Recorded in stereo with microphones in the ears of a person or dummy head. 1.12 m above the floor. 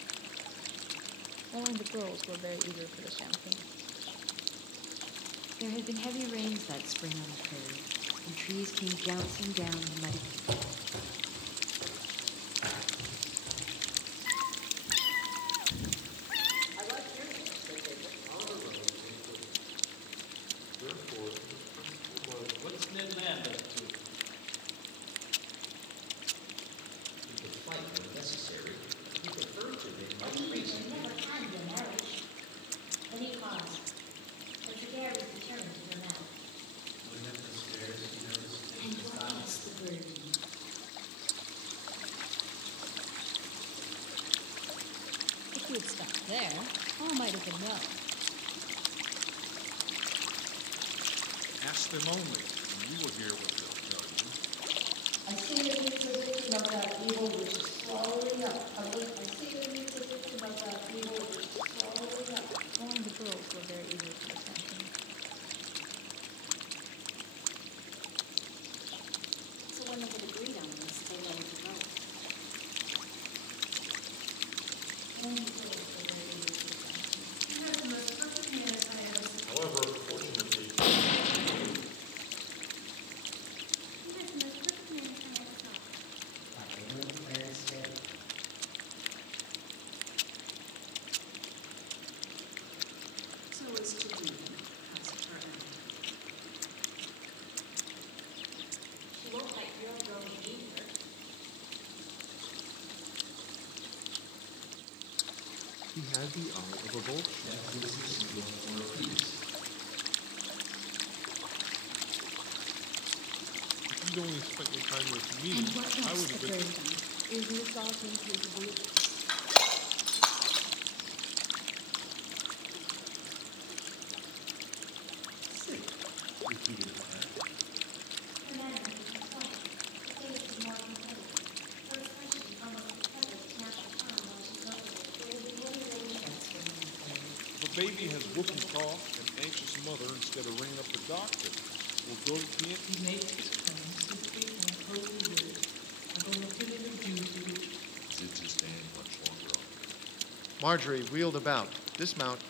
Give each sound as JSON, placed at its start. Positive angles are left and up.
{"t": 1.5, "sound": "a woman speaking", "side_deg": -25, "distance_m": 0.7}
{"t": 5.6, "sound": "a woman speaking", "side_deg": 5, "distance_m": 1.1}
{"t": 9.2, "sound": "running footsteps", "side_deg": -20, "distance_m": 1.2}
{"t": 14.3, "sound": "a cat meowing", "side_deg": 70, "distance_m": 1.0}
{"t": 16.8, "sound": "a woman speaking", "side_deg": -15, "distance_m": 3.0}
{"t": 18.3, "sound": "a man speaking", "side_deg": -55, "distance_m": 4.0}
{"t": 20.8, "sound": "a man speaking", "side_deg": 25, "distance_m": 4.0}
{"t": 22.6, "sound": "a man speaking", "side_deg": 35, "distance_m": 6.0}
{"t": 27.3, "sound": "a man speaking", "side_deg": -55, "distance_m": 4.0}
{"t": 30.2, "sound": "a woman speaking", "side_deg": -25, "distance_m": 7.5}
{"t": 37.0, "sound": "a man speaking", "side_deg": 30, "distance_m": 8.5}
{"t": 38.8, "sound": "a woman speaking", "side_deg": 50, "distance_m": 3.0}
{"t": 45.5, "sound": "a woman speaking", "side_deg": -30, "distance_m": 0.7}
{"t": 51.6, "sound": "a man speaking", "side_deg": 80, "distance_m": 1.1}
{"t": 55.3, "sound": "a woman speaking", "side_deg": -20, "distance_m": 7.5}
{"t": 59.2, "sound": "a woman speaking", "side_deg": 25, "distance_m": 6.0}
{"t": 62.8, "sound": "a woman speaking", "side_deg": -10, "distance_m": 1.2}
{"t": 69.7, "sound": "a woman speaking", "side_deg": 55, "distance_m": 2.5}
{"t": 75.1, "sound": "a woman speaking", "side_deg": -85, "distance_m": 7.5}
{"t": 77.5, "sound": "a woman speaking", "side_deg": -70, "distance_m": 6.5}
{"t": 79.5, "sound": "a man speaking", "side_deg": 25, "distance_m": 3.5}
{"t": 80.8, "sound": "a gunshot", "side_deg": 40, "distance_m": 0.8}
{"t": 84.0, "sound": "a woman speaking", "side_deg": -70, "distance_m": 1.9}
{"t": 86.5, "sound": "a man speaking", "side_deg": 50, "distance_m": 7.0}
{"t": 93.5, "sound": "a woman speaking", "side_deg": -80, "distance_m": 2.5}
{"t": 99.1, "sound": "a woman speaking", "side_deg": -35, "distance_m": 4.5}
{"t": 106.0, "sound": "a man speaking", "side_deg": 25, "distance_m": 0.8}
{"t": 107.4, "sound": "a man speaking", "side_deg": -25, "distance_m": 9.0}
{"t": 113.9, "sound": "a man speaking", "side_deg": -5, "distance_m": 0.6}
{"t": 115.5, "sound": "a woman speaking", "side_deg": -25, "distance_m": 1.6}
{"t": 117.3, "sound": "a woman speaking", "side_deg": 15, "distance_m": 1.6}
{"t": 119.0, "sound": "breaking glass", "side_deg": 10, "distance_m": 1.3}
{"t": 125.5, "sound": "a man speaking", "side_deg": -55, "distance_m": 1.9}
{"t": 128.4, "sound": "a woman speaking", "side_deg": -30, "distance_m": 8.5}
{"t": 135.2, "sound": "a woman speaking", "side_deg": 50, "distance_m": 5.0}
{"t": 137.5, "sound": "a man speaking", "side_deg": 35, "distance_m": 0.8}
{"t": 142.9, "sound": "a woman speaking", "side_deg": 65, "distance_m": 5.0}
{"t": 148.1, "sound": "a man speaking", "side_deg": 65, "distance_m": 1.3}
{"t": 150.6, "sound": "a man speaking", "side_deg": 5, "distance_m": 0.7}